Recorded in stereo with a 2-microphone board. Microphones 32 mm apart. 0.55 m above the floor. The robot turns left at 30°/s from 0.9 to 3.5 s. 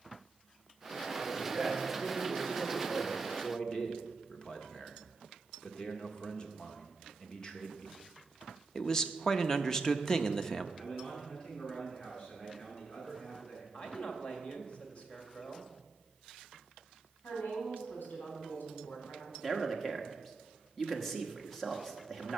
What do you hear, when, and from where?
1.1 s a man speaking: 150° right, 6.5 m; by 3.2 s 145° left, 6.5 m
3.4 s a man speaking: 25° left (ahead or behind), 1.5 m
8.8 s a man speaking: 15° left (ahead or behind), 0.7 m
10.8 s a man speaking: 35° left (ahead or behind), 6.5 m
13.7 s a man speaking: 40° left (ahead or behind), 2 m
17.2 s a woman speaking: 75° left (ahead or behind), 4 m
19.4 s a man speaking: 5° left (ahead or behind), 1.3 m